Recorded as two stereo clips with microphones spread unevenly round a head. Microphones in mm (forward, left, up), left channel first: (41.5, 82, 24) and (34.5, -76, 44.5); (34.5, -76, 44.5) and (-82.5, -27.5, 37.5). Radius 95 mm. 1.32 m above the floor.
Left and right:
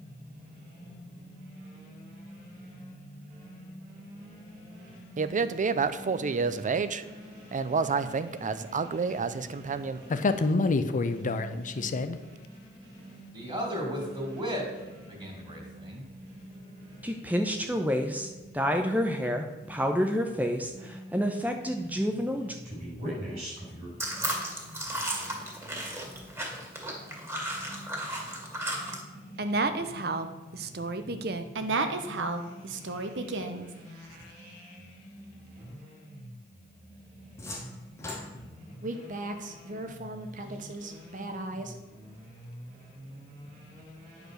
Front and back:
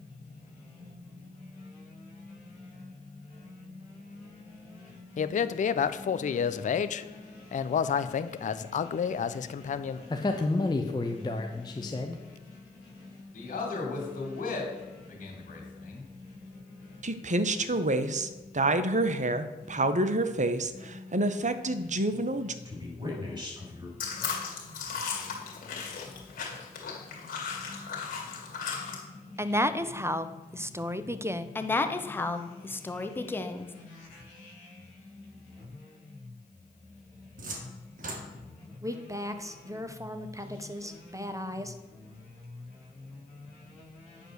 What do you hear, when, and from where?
5.2 s a man speaking: 50° right, 0.5 m
10.1 s a man speaking: 45° left, 0.7 m
13.3 s a man speaking: 35° right, 2.5 m
17.0 s a woman speaking: 175° right, 0.6 m
22.6 s a woman speaking: 150° right, 5 m
24.0 s chewing: 20° right, 2 m
29.4 s a woman speaking: 130° right, 0.6 m
31.6 s a woman speaking: 95° right, 1.0 m
37.4 s a cupboard door: 165° left, 1.2 m
38.8 s a woman speaking: 140° right, 0.9 m